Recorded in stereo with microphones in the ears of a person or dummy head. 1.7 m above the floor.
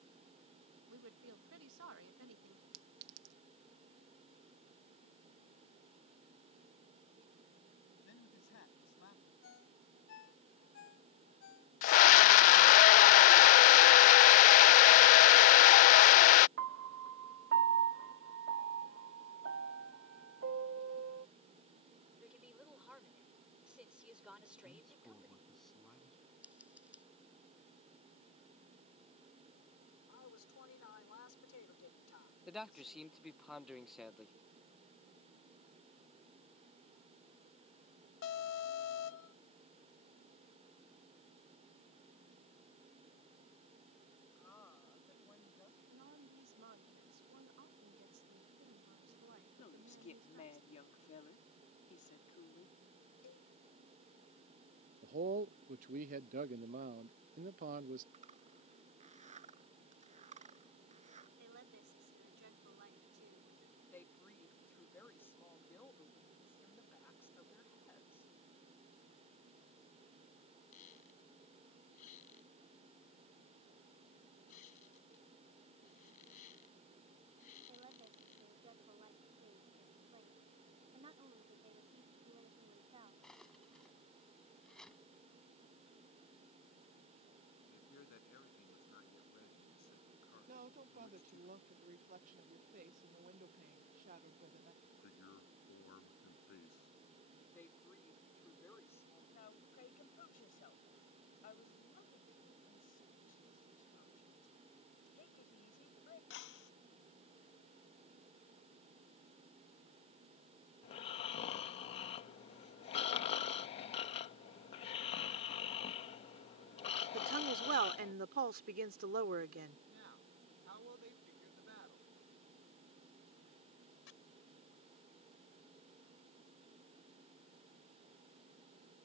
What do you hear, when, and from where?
0.9 s a woman speaking: 80° right
2.7 s a clink: 60° right (ahead or behind)
8.0 s a man speaking: 70° left (ahead or behind)
9.4 s a ringtone: 70° left (ahead or behind)
11.8 s a scream: 50° left (ahead or behind)
16.6 s a piano: 60° right (ahead or behind)
22.2 s a woman speaking: 5° right (ahead or behind)
24.6 s a man speaking: 5° left (ahead or behind)
26.4 s scissors: 10° right (ahead or behind)
30.1 s a woman speaking: 85° left
32.5 s a man speaking: 5° right (ahead or behind)
38.2 s an alarm: 70° left (ahead or behind)
44.4 s a woman speaking: 15° left (ahead or behind)
45.9 s a woman speaking: 55° right (ahead or behind)
49.6 s a woman speaking: 40° left (ahead or behind)
53.2 s a cowbell: 80° left
55.0 s a man speaking: 45° right (ahead or behind)
58.1 s a zipper: 35° right (ahead or behind)
61.4 s a woman speaking: 55° right (ahead or behind)
63.9 s a woman speaking: 15° left (ahead or behind)
70.7 s a squeak: 40° left (ahead or behind)
77.7 s a woman speaking: 30° right (ahead or behind)
83.2 s cutlery clinking: 5° left (ahead or behind)
87.7 s a man speaking: 55° left (ahead or behind)
90.5 s a woman speaking: 50° right (ahead or behind)
94.8 s a man speaking: 60° left (ahead or behind)
97.5 s a woman speaking: 15° left (ahead or behind)
99.3 s a woman speaking: 45° left (ahead or behind)
106.3 s breaking glass: 70° left (ahead or behind)
110.8 s snoring: 35° left (ahead or behind)
117.1 s a woman speaking: 50° right (ahead or behind)
119.9 s a woman speaking: 60° right (ahead or behind)
124.1 s chopping: 70° left (ahead or behind)